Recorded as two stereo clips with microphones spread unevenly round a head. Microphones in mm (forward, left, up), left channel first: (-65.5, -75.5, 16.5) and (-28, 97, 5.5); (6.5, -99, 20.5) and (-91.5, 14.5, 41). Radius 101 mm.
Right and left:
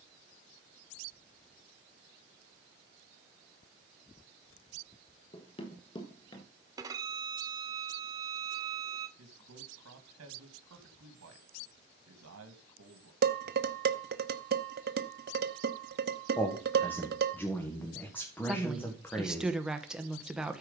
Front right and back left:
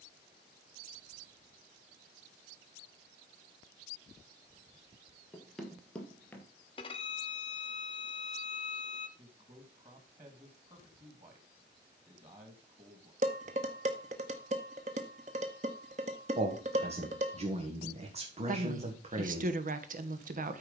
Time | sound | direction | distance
5.3 | running footsteps | 145° right | 2 m
6.8 | a violin | 10° left | 0.6 m
9.2 | a man speaking | 70° left | 1.5 m
13.2 | dishes clattering | 95° left | 0.8 m
16.4 | a man speaking | straight behind | 1.8 m
18.5 | a woman speaking | 165° left | 1.5 m